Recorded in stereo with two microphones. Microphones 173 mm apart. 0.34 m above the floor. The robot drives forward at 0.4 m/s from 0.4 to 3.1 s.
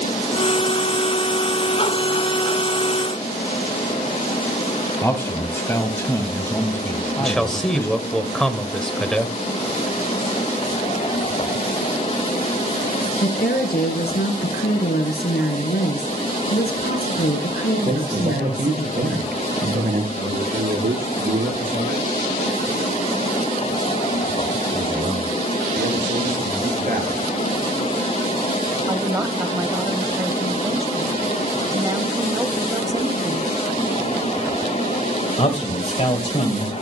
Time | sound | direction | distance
5.0 | a man speaking | 15° left (ahead or behind) | 1.9 m
7.2 | a man speaking | 5° left (ahead or behind) | 1.3 m
13.2 | a woman speaking | 65° left (ahead or behind) | 3.5 m
17.9 | a man speaking | 60° right (ahead or behind) | 5 m
20.1 | a man speaking | 55° right (ahead or behind) | 5.5 m
24.7 | a man speaking | 60° right (ahead or behind) | 6 m
28.9 | a woman speaking | 20° right (ahead or behind) | 1.6 m
35.4 | a man speaking | 40° left (ahead or behind) | 1.8 m